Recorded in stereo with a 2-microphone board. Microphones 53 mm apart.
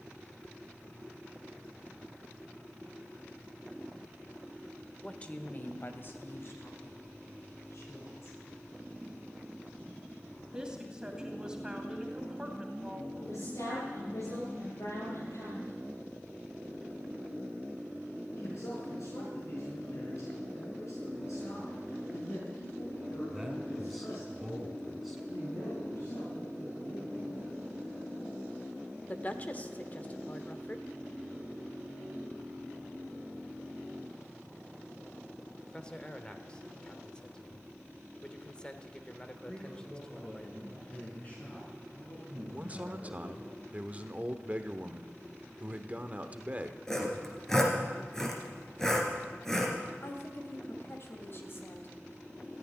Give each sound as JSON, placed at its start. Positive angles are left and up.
{"t": 5.0, "sound": "a woman speaking", "side_deg": 15, "distance_m": 1.0}
{"t": 10.5, "sound": "a woman speaking", "side_deg": -15, "distance_m": 2.5}
{"t": 13.2, "sound": "a woman speaking", "side_deg": 80, "distance_m": 10.0}
{"t": 18.3, "sound": "a man speaking", "side_deg": 75, "distance_m": 5.0}
{"t": 23.3, "sound": "a man speaking", "side_deg": -5, "distance_m": 2.5}
{"t": 25.3, "sound": "a man speaking", "side_deg": 70, "distance_m": 5.0}
{"t": 29.1, "sound": "a woman speaking", "side_deg": 30, "distance_m": 0.9}
{"t": 35.6, "sound": "a man speaking", "side_deg": 20, "distance_m": 1.3}
{"t": 39.5, "sound": "a man speaking", "side_deg": 30, "distance_m": 7.0}
{"t": 42.5, "sound": "a man speaking", "side_deg": -30, "distance_m": 1.0}
{"t": 46.9, "sound": "sawing", "side_deg": 10, "distance_m": 2.5}
{"t": 50.0, "sound": "a woman speaking", "side_deg": 55, "distance_m": 2.5}